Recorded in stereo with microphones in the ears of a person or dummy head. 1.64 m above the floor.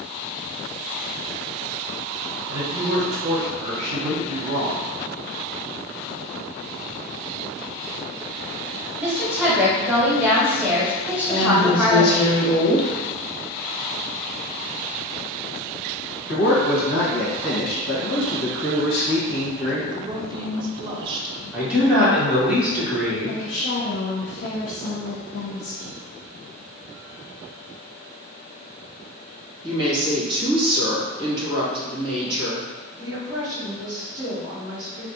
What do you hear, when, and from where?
2.5 s a man speaking: 30° right (ahead or behind), 0.8 m
9.0 s a woman speaking: 5° right (ahead or behind), 1.2 m
11.3 s a woman speaking: 25° left (ahead or behind), 1.0 m
16.3 s a man speaking: 65° left (ahead or behind), 1.3 m
19.9 s a woman speaking: 30° right (ahead or behind), 0.8 m
21.5 s a man speaking: 10° right (ahead or behind), 1.4 m
23.2 s a woman speaking: 60° left (ahead or behind), 0.5 m
29.6 s a woman speaking: 30° right (ahead or behind), 1.6 m
33.0 s a woman speaking: 25° right (ahead or behind), 1.8 m